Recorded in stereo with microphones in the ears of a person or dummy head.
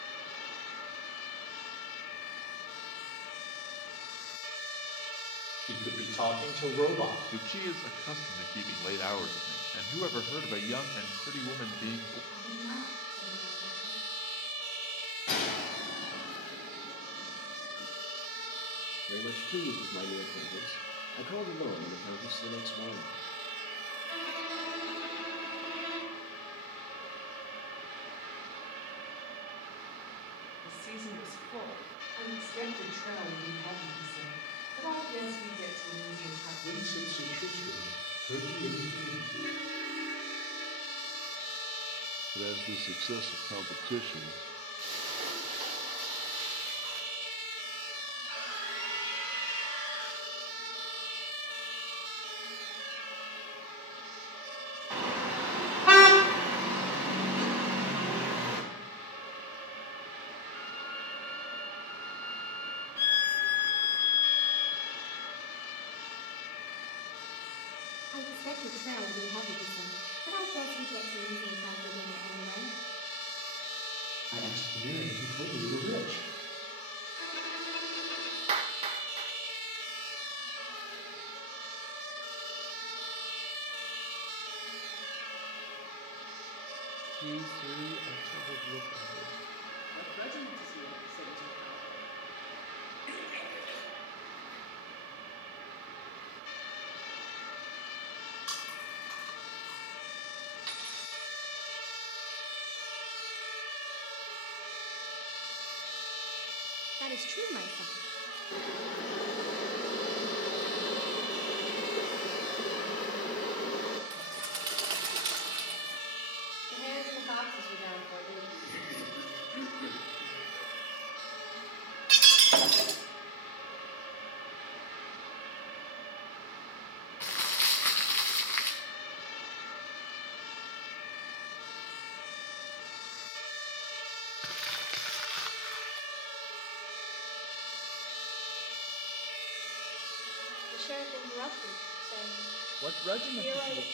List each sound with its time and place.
5.7 s a man speaking: 25° left (ahead or behind), 3 m
7.3 s a man speaking: 20° left (ahead or behind), 0.9 m
12.3 s a woman speaking: 10° right (ahead or behind), 7.5 m
15.3 s a gunshot: 40° left (ahead or behind), 2.0 m
19.1 s a man speaking: 60° left (ahead or behind), 1.7 m
24.1 s a violin: centre (ahead or behind), 9 m
30.6 s a woman speaking: 10° left (ahead or behind), 3.5 m
32.1 s a woman speaking: 15° left (ahead or behind), 7 m
36.6 s a man speaking: 45° left (ahead or behind), 4 m
39.3 s a ringtone: 10° right (ahead or behind), 4.5 m
42.4 s a man speaking: 30° right (ahead or behind), 0.5 m
44.8 s a splash: 30° right (ahead or behind), 3.5 m
48.3 s a scream: 10° left (ahead or behind), 8 m
54.9 s a car horn: 5° right (ahead or behind), 5 m
60.5 s a violin: 10° left (ahead or behind), 9 m
63.0 s a violin: 15° left (ahead or behind), 0.6 m
68.1 s a woman speaking: 25° left (ahead or behind), 3 m
74.3 s a man speaking: 10° right (ahead or behind), 4.5 m
77.2 s a violin: 55° left (ahead or behind), 3.5 m
78.5 s a clap: 35° right (ahead or behind), 1.0 m
87.2 s a man speaking: 30° right (ahead or behind), 0.8 m
89.9 s a woman speaking: 65° left (ahead or behind), 3 m
93.1 s a splash: 30° left (ahead or behind), 7.5 m
98.5 s chewing: 15° left (ahead or behind), 9.5 m
100.7 s cutlery clinking: 25° right (ahead or behind), 0.9 m
107.0 s a woman speaking: 60° right (ahead or behind), 0.8 m
108.5 s boiling: 20° left (ahead or behind), 1.5 m
114.1 s a bird: 25° right (ahead or behind), 1.5 m
116.7 s a woman speaking: 30° left (ahead or behind), 5.5 m
118.5 s laughter: 55° left (ahead or behind), 3 m
122.1 s breaking glass: 60° right (ahead or behind), 3 m
127.2 s crumpling: 15° left (ahead or behind), 1.2 m
134.4 s crumpling: 5° left (ahead or behind), 0.8 m
140.7 s a woman speaking: 5° right (ahead or behind), 1.3 m
142.8 s a woman speaking: 25° right (ahead or behind), 0.9 m